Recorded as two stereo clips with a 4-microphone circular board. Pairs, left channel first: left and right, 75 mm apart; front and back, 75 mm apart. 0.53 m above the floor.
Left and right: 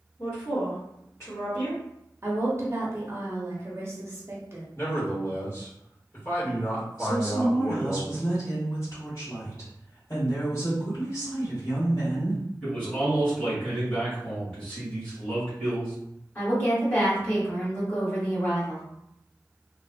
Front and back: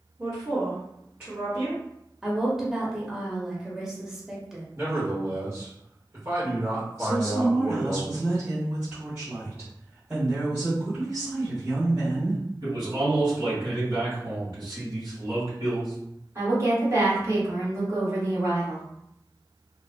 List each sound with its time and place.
0.2 s a woman speaking: 120° left, 1.5 m
2.2 s a woman speaking: 100° right, 0.7 m
4.8 s a man speaking: 140° left, 1.6 m
7.0 s a woman speaking: 125° left, 1.8 m
12.6 s a man speaking: 165° left, 1.8 m
16.4 s a woman speaking: 150° left, 1.6 m